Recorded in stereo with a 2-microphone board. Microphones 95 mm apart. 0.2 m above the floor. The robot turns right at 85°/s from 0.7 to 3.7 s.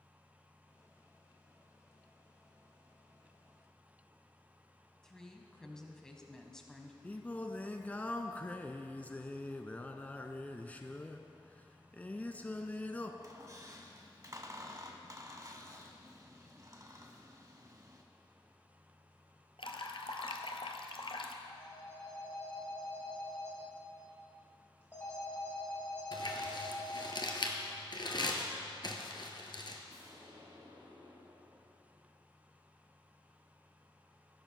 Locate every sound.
5.0 s a woman speaking: 5° left (ahead or behind), 1.0 m
7.0 s singing: 15° left (ahead or behind), 0.6 m
13.2 s a squeak: 35° right (ahead or behind), 0.9 m
19.6 s dripping: 65° left (ahead or behind), 0.9 m
21.5 s a phone ringing: 25° left (ahead or behind), 3.5 m
26.1 s crumpling: 55° left (ahead or behind), 1.2 m
29.9 s an explosion: 45° right (ahead or behind), 2 m